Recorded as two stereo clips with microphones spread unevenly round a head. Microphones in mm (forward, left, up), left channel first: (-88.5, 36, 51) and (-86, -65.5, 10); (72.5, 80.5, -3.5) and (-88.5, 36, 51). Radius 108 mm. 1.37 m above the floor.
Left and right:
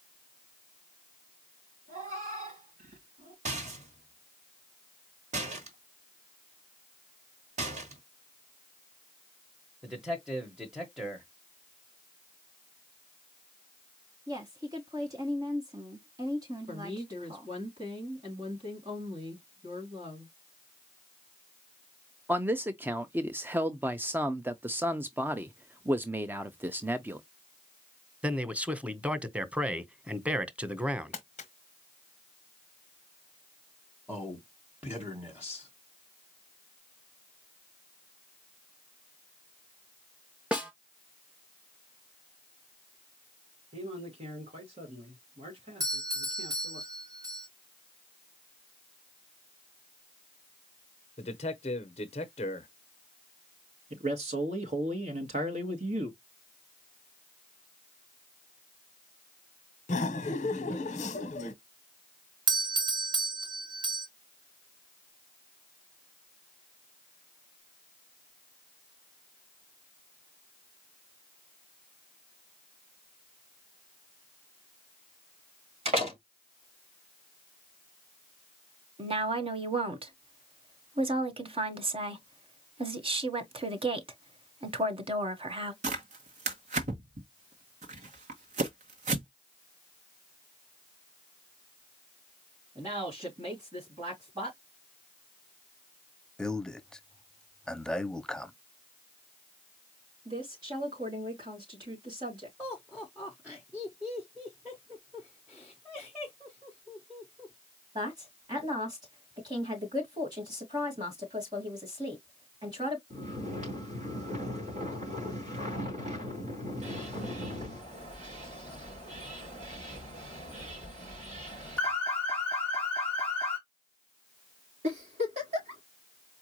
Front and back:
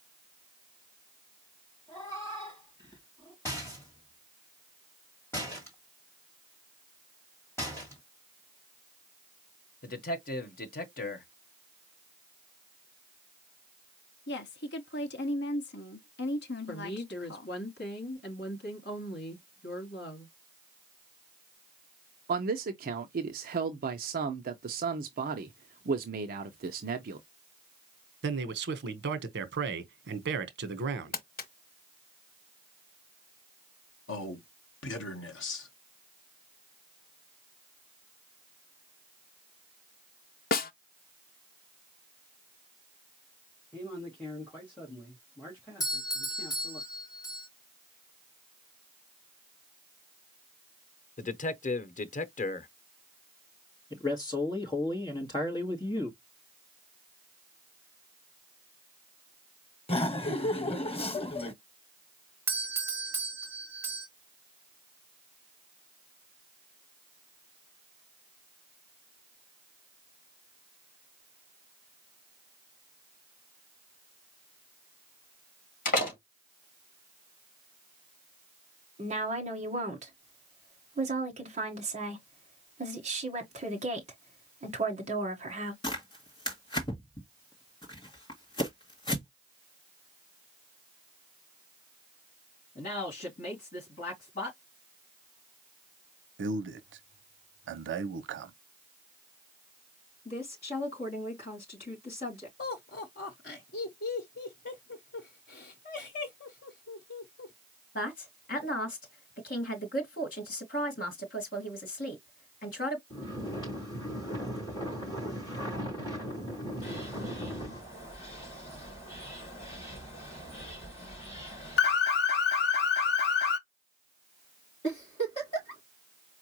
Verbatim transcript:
The detective detector. Yes, he could play to any man singing, any tune he liked to call. For me, there is one thing, and one thing only, your love. On this account, it is held by some that the sun's body was made out of this nebula. Then they would swiftly dart at their prey and bear it to the ground. Oh, bitterness. Came on the cairn quite suddenly, marched past it, and camped for lunch. The detective detector. It rests solely, wholly, and entirely with you. Now I know you won't, was all he could find to say, as she went through the gate and toward the door of her house. And now, shipmates, this black spot? Build it, and I will come. This shall accordingly constitute the subject. Oh, oh, oh. But, at last, the king had the good fortune to surprise Master Puss while he was asleep, and try to...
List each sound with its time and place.
1.9 s a cat meowing: 70° right, 3 m
3.5 s a rattle: 75° right, 1.5 m
9.8 s a man speaking: 10° right, 1.2 m
14.3 s a woman speaking: 20° right, 0.8 m
16.7 s a woman speaking: 25° right, 2 m
22.3 s a man speaking: 120° right, 0.6 m
28.2 s a man speaking: 170° right, 1.0 m
31.1 s crumpling: 50° left, 1.0 m
34.1 s a man speaking: 5° right, 1.3 m
40.5 s a snare drum: 30° left, 0.6 m
43.7 s a man speaking: 65° right, 1.8 m
45.8 s a doorbell: 45° right, 1.5 m
51.2 s a man speaking: 40° left, 0.8 m
53.9 s a man speaking: 60° right, 1.4 m
59.9 s laughter: 65° left, 0.9 m
62.5 s a doorbell: 75° right, 0.9 m
75.8 s a door slam: 40° right, 2.5 m
79.0 s a woman speaking: 100° right, 1.3 m
85.8 s tearing paper: 60° right, 1.0 m
92.8 s a man speaking: 35° right, 2.5 m
96.4 s a man speaking: straight behind, 0.7 m
100.2 s a woman speaking: 40° right, 3 m
102.6 s laughter: 10° right, 1.1 m
108.0 s a man speaking: 25° right, 1.9 m
113.1 s snoring: 60° right, 3 m
116.8 s a bird: 50° right, 3 m
121.8 s an alarm: 5° left, 0.7 m
124.8 s a giggle: 50° right, 2.5 m